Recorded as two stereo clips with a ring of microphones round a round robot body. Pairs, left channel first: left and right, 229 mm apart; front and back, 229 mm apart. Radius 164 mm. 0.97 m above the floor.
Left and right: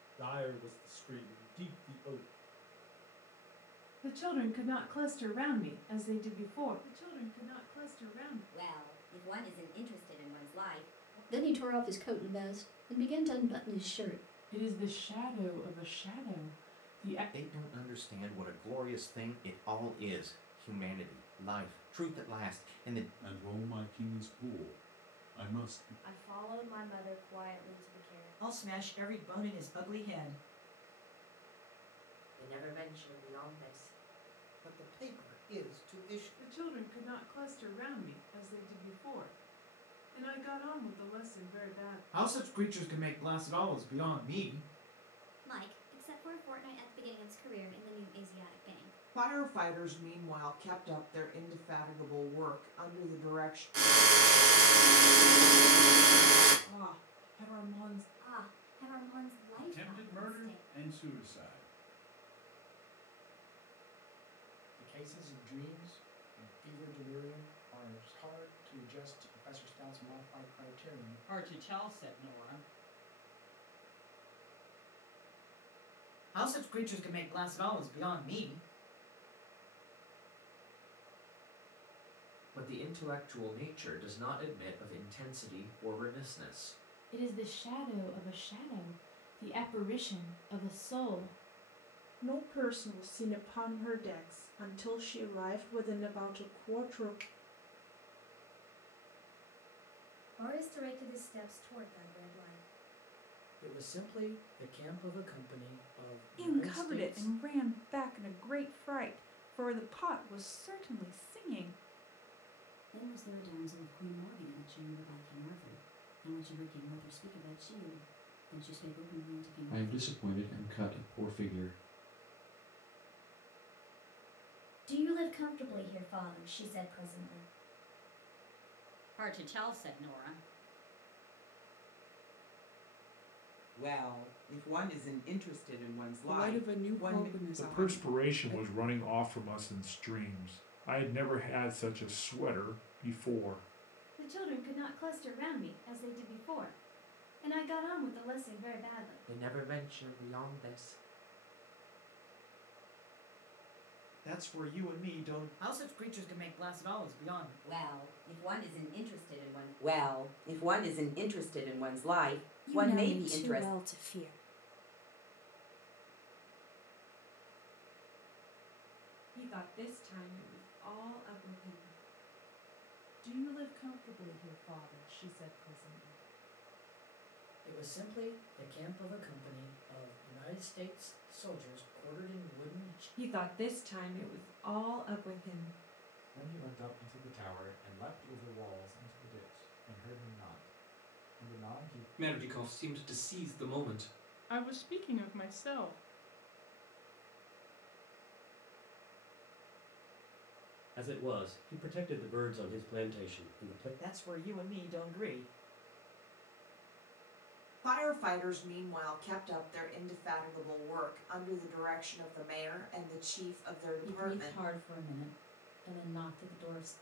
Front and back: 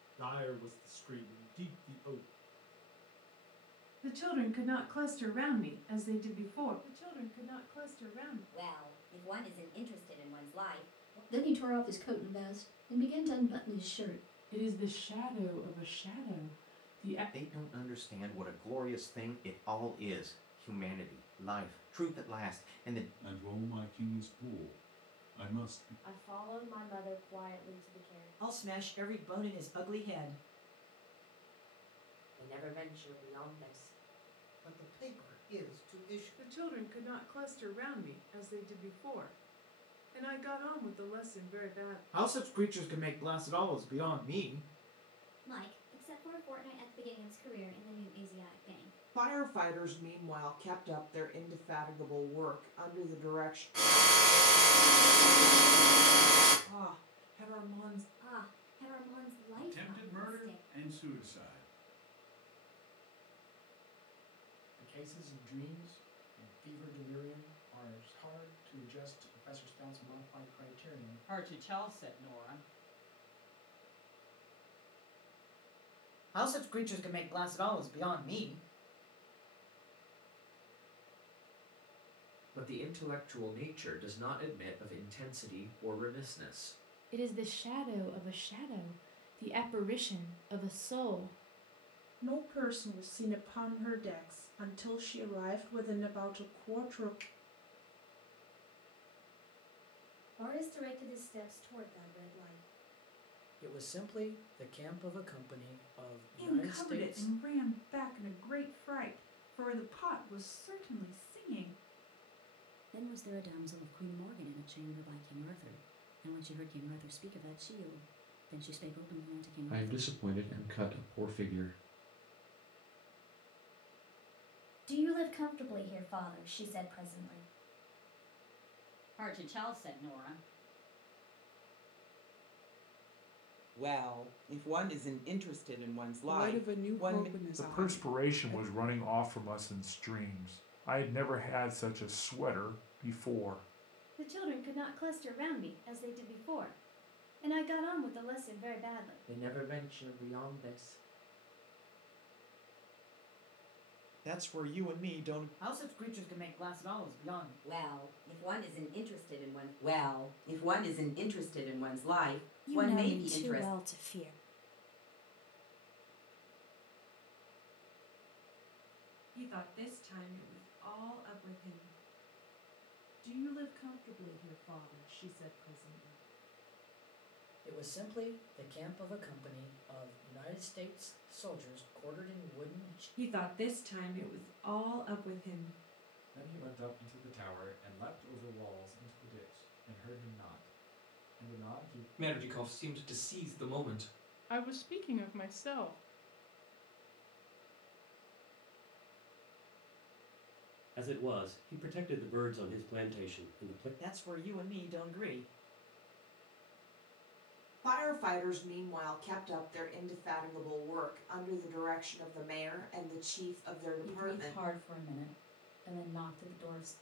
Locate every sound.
0.2 s a man speaking: 160° right, 1.1 m
4.0 s a woman speaking: 170° left, 1.6 m
6.8 s a woman speaking: 60° left, 1.4 m
8.5 s a woman speaking: 60° left, 1.4 m
11.3 s a woman speaking: straight ahead, 1.1 m
14.5 s a woman speaking: 155° right, 1.4 m
17.3 s a man speaking: 100° right, 0.5 m
23.2 s a man speaking: 120° right, 1.7 m
26.0 s a woman speaking: 75° right, 0.9 m
28.4 s a man speaking: 140° right, 0.7 m
32.4 s a woman speaking: 125° right, 1.3 m
34.6 s a man speaking: 25° right, 1.2 m
36.4 s a woman speaking: 140° left, 0.8 m
42.1 s a man speaking: 135° right, 0.8 m
45.5 s a woman speaking: 70° right, 0.8 m
49.1 s a woman speaking: 140° right, 0.7 m
53.7 s a drill: 90° right, 0.7 m
56.6 s a woman speaking: 150° left, 0.6 m
58.2 s a woman speaking: 145° right, 1.3 m
59.6 s a man speaking: 150° left, 1.2 m
64.8 s a man speaking: 15° right, 1.6 m
71.3 s a woman speaking: 45° left, 1.3 m
76.3 s a man speaking: 75° left, 1.1 m
82.5 s a man speaking: 150° right, 1.0 m
87.1 s a woman speaking: 140° left, 0.5 m
92.2 s a woman speaking: 150° left, 1.1 m
97.2 s a finger snap: 5° right, 1.1 m
100.4 s a woman speaking: 130° right, 1.5 m
103.6 s a man speaking: 90° left, 0.9 m
106.4 s a woman speaking: straight ahead, 0.9 m
112.9 s a woman speaking: 135° left, 0.6 m
119.7 s a man speaking: 160° left, 0.5 m
124.9 s a woman speaking: 80° left, 1.2 m
129.2 s a woman speaking: 90° right, 0.5 m
133.8 s a woman speaking: 125° left, 0.6 m
136.3 s a woman speaking: 50° left, 0.6 m
137.6 s a man speaking: 70° left, 0.6 m
144.2 s a woman speaking: 135° left, 0.8 m
149.3 s a woman speaking: 120° right, 0.5 m
154.2 s a man speaking: 130° left, 0.5 m
155.6 s a man speaking: 100° right, 0.6 m
157.6 s a woman speaking: 130° right, 0.9 m
159.8 s a woman speaking: 10° right, 1.1 m
162.7 s a woman speaking: 50° left, 0.5 m
169.3 s a woman speaking: 175° right, 1.1 m
173.2 s a woman speaking: 15° left, 1.3 m
177.7 s a man speaking: 75° left, 1.2 m
183.2 s a woman speaking: 155° right, 0.8 m
186.3 s a man speaking: 170° left, 1.6 m
192.2 s a man speaking: 115° right, 1.4 m
194.5 s a woman speaking: 50° left, 0.5 m
201.0 s a man speaking: 145° right, 0.6 m
204.0 s a man speaking: 150° right, 0.5 m
207.8 s a woman speaking: 130° right, 1.5 m
214.0 s a woman speaking: 55° left, 1.5 m